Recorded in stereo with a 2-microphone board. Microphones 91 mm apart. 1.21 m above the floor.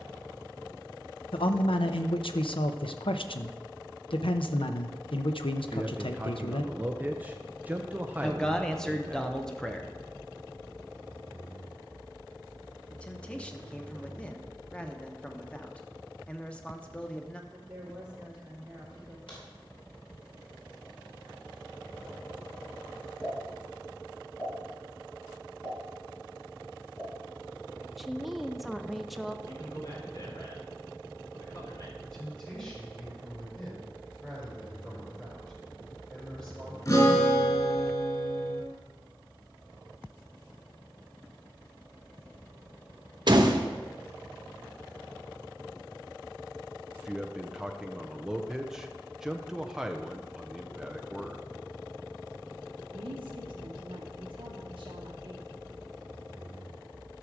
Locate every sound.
1.3 s a man speaking: 70° left (ahead or behind), 0.7 m
5.6 s a man speaking: 20° right (ahead or behind), 0.6 m
8.2 s a man speaking: 5° left (ahead or behind), 0.8 m
12.9 s a man speaking: 10° left (ahead or behind), 0.9 m
17.5 s a woman speaking: 10° right (ahead or behind), 3.5 m
19.3 s a crack: 70° left (ahead or behind), 3.5 m
23.2 s a pop: 35° left (ahead or behind), 3 m
28.0 s a woman speaking: centre (ahead or behind), 0.5 m
29.4 s a man speaking: 45° left (ahead or behind), 2.5 m
32.0 s a man speaking: 10° left (ahead or behind), 5.5 m
36.9 s a guitar: 40° left (ahead or behind), 4.5 m
43.3 s a door slam: 55° right (ahead or behind), 1.0 m
47.0 s a man speaking: 5° right (ahead or behind), 0.8 m
52.9 s a woman speaking: 65° right (ahead or behind), 1.3 m